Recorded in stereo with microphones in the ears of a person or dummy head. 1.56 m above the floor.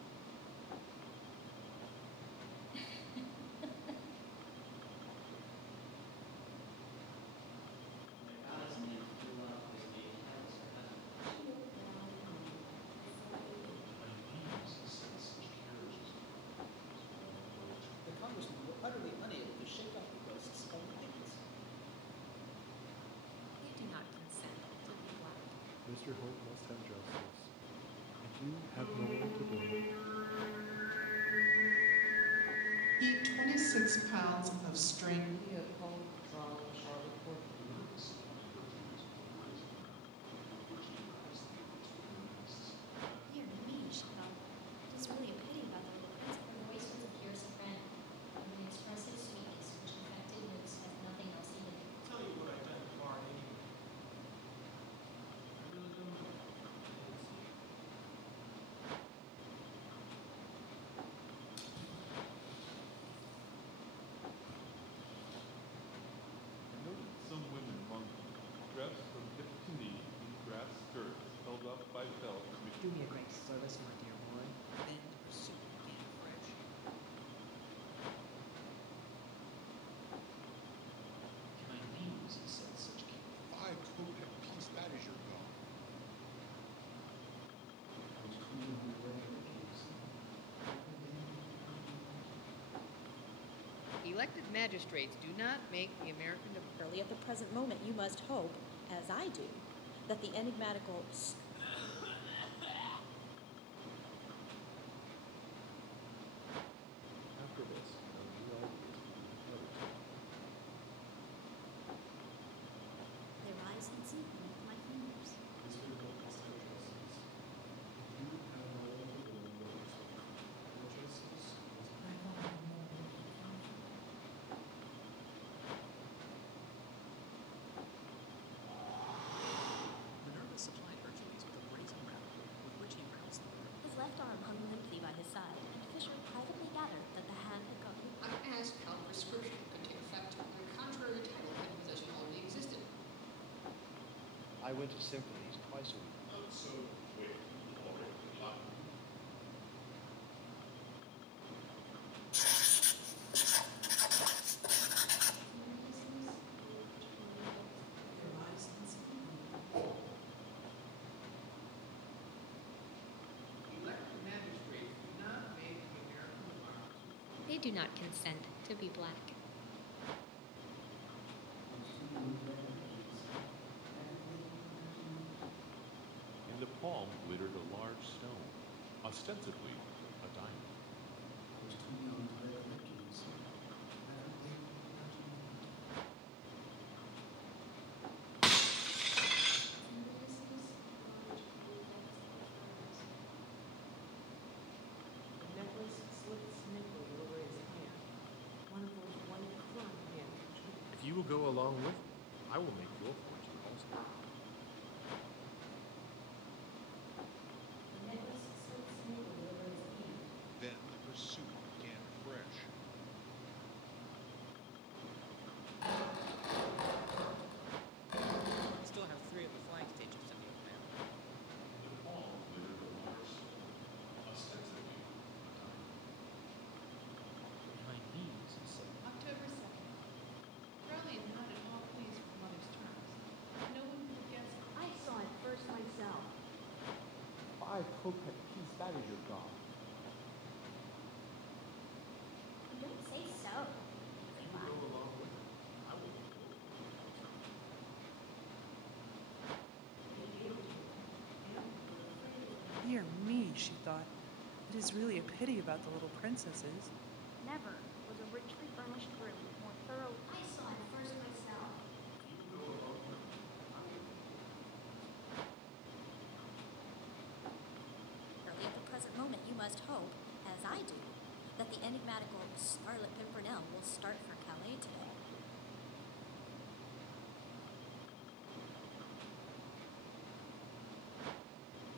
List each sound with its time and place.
2.7 s a giggle: 5° left (ahead or behind), 1.9 m
8.2 s a man speaking: 50° left (ahead or behind), 4 m
11.2 s a woman speaking: 50° left (ahead or behind), 5.5 m
13.8 s a man speaking: 5° left (ahead or behind), 7.5 m
18.1 s a man speaking: 30° left (ahead or behind), 1.8 m
23.6 s a woman speaking: 65° right (ahead or behind), 1.7 m
25.9 s a man speaking: 5° right (ahead or behind), 0.5 m
28.8 s singing: 60° left (ahead or behind), 7.5 m
33.0 s a woman speaking: 80° right, 3 m
35.3 s a woman speaking: 10° left (ahead or behind), 1.5 m
37.5 s a man speaking: 20° left (ahead or behind), 3 m
43.3 s a woman speaking: 75° right (ahead or behind), 1.9 m
46.5 s a woman speaking: 30° left (ahead or behind), 3 m
51.9 s a man speaking: 70° right (ahead or behind), 4 m
55.5 s a man speaking: 75° left (ahead or behind), 8 m
61.6 s a splash: 80° left, 4.5 m
66.7 s a man speaking: 10° left (ahead or behind), 1.1 m
72.8 s a man speaking: 80° right, 0.8 m
74.8 s a man speaking: 75° left (ahead or behind), 1.5 m
81.5 s a man speaking: 45° right (ahead or behind), 2.5 m
83.3 s a man speaking: 50° right (ahead or behind), 1.1 m
88.1 s a man speaking: 45° left (ahead or behind), 6 m
94.0 s a man speaking: 40° left (ahead or behind), 0.5 m
96.8 s a woman speaking: 30° left (ahead or behind), 0.6 m
101.5 s a cough: 25° left (ahead or behind), 0.7 m
107.4 s a man speaking: 50° right (ahead or behind), 0.6 m
113.4 s a woman speaking: 60° right (ahead or behind), 1.1 m
115.6 s a man speaking: 70° right (ahead or behind), 7 m
122.0 s a man speaking: 50° left (ahead or behind), 1.8 m
128.5 s a whoosh: 85° right, 5.5 m
130.2 s a man speaking: 65° left (ahead or behind), 0.9 m
133.8 s a woman speaking: 65° left (ahead or behind), 1.1 m
138.2 s a man speaking: 85° right, 3 m
144.6 s a man speaking: 5° right (ahead or behind), 0.7 m
146.2 s a man speaking: 40° left (ahead or behind), 7.5 m
152.3 s writing: 65° left (ahead or behind), 0.7 m
155.5 s a woman speaking: 90° right, 2 m
158.1 s a woman speaking: 75° right (ahead or behind), 4.5 m
159.7 s a whoosh: 60° right (ahead or behind), 2.5 m
163.7 s a man speaking: 50° right (ahead or behind), 4 m
167.5 s a woman speaking: 45° left (ahead or behind), 0.6 m
171.7 s a man speaking: 45° left (ahead or behind), 3.5 m
176.5 s a man speaking: 20° right (ahead or behind), 0.5 m
181.5 s a man speaking: 85° left, 3 m
188.4 s breaking glass: centre (ahead or behind), 0.6 m
189.8 s a woman speaking: 85° left, 4.5 m
195.4 s a woman speaking: 10° right (ahead or behind), 2 m
200.9 s a man speaking: 50° left (ahead or behind), 0.5 m
203.9 s a thud: 25° left (ahead or behind), 6 m
207.9 s a woman speaking: 20° left (ahead or behind), 5.5 m
210.6 s a man speaking: centre (ahead or behind), 0.6 m
215.8 s tearing paper: 65° left (ahead or behind), 4 m
218.8 s a man speaking: 55° right (ahead or behind), 0.8 m
221.7 s a man speaking: 30° left (ahead or behind), 6.5 m
227.7 s a man speaking: 20° right (ahead or behind), 0.7 m
229.0 s a woman speaking: 40° right (ahead or behind), 2.0 m
234.8 s a woman speaking: 50° right (ahead or behind), 1.1 m
237.4 s a man speaking: 15° left (ahead or behind), 0.7 m
242.7 s a woman speaking: 20° left (ahead or behind), 2 m
244.3 s a man speaking: 60° left (ahead or behind), 1.7 m
250.1 s a woman speaking: 80° left, 3 m
252.8 s a woman speaking: 45° right (ahead or behind), 0.5 m
257.4 s a woman speaking: 5° left (ahead or behind), 0.9 m
260.3 s a woman speaking: 75° left (ahead or behind), 3.5 m
262.1 s a man speaking: 85° left, 3 m
268.5 s a woman speaking: 75° left (ahead or behind), 0.7 m